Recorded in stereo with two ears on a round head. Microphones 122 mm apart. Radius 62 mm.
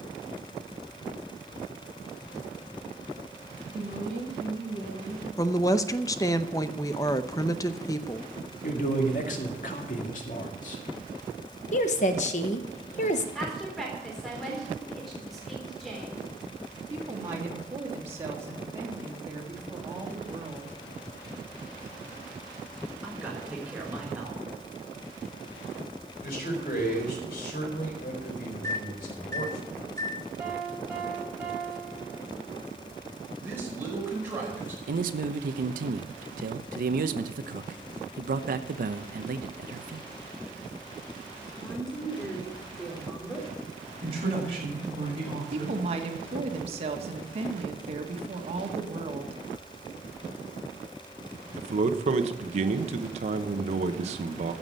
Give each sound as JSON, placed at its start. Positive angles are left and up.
{"t": 3.7, "sound": "a woman speaking", "side_deg": -35, "distance_m": 7.0}
{"t": 5.4, "sound": "a woman speaking", "side_deg": 25, "distance_m": 0.6}
{"t": 8.6, "sound": "a man speaking", "side_deg": 65, "distance_m": 2.0}
{"t": 11.7, "sound": "a woman speaking", "side_deg": 60, "distance_m": 1.2}
{"t": 13.3, "sound": "a woman speaking", "side_deg": 0, "distance_m": 4.0}
{"t": 16.9, "sound": "a woman speaking", "side_deg": -20, "distance_m": 2.5}
{"t": 23.0, "sound": "a man speaking", "side_deg": -15, "distance_m": 5.5}
{"t": 26.2, "sound": "a man speaking", "side_deg": 70, "distance_m": 4.0}
{"t": 28.6, "sound": "a microwave", "side_deg": 25, "distance_m": 1.6}
{"t": 30.4, "sound": "a piano", "side_deg": -15, "distance_m": 6.0}
{"t": 33.4, "sound": "a man speaking", "side_deg": -15, "distance_m": 4.5}
{"t": 34.9, "sound": "a man speaking", "side_deg": -70, "distance_m": 0.9}
{"t": 41.5, "sound": "a woman speaking", "side_deg": 5, "distance_m": 3.0}
{"t": 44.0, "sound": "a man speaking", "side_deg": -45, "distance_m": 7.5}
{"t": 45.5, "sound": "a woman speaking", "side_deg": -50, "distance_m": 1.6}
{"t": 51.5, "sound": "a man speaking", "side_deg": -55, "distance_m": 1.1}